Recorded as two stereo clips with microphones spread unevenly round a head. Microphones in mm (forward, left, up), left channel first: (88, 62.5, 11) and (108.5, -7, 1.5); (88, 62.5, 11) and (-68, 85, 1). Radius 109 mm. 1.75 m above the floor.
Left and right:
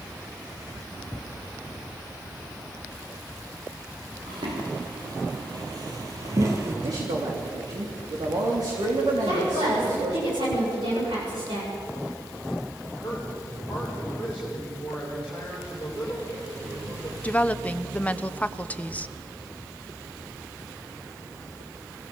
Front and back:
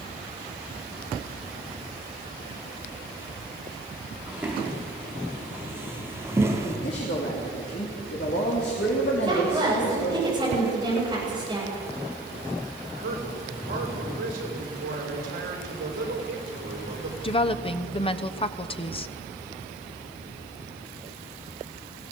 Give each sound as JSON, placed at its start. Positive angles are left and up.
{"t": 4.3, "sound": "footsteps", "azimuth_deg": -100, "distance_m": 4.0}
{"t": 6.7, "sound": "a man speaking", "azimuth_deg": -55, "distance_m": 3.0}
{"t": 9.2, "sound": "a woman speaking", "azimuth_deg": -115, "distance_m": 8.0}
{"t": 12.8, "sound": "a man speaking", "azimuth_deg": -170, "distance_m": 6.0}
{"t": 17.2, "sound": "a woman speaking", "azimuth_deg": 40, "distance_m": 1.0}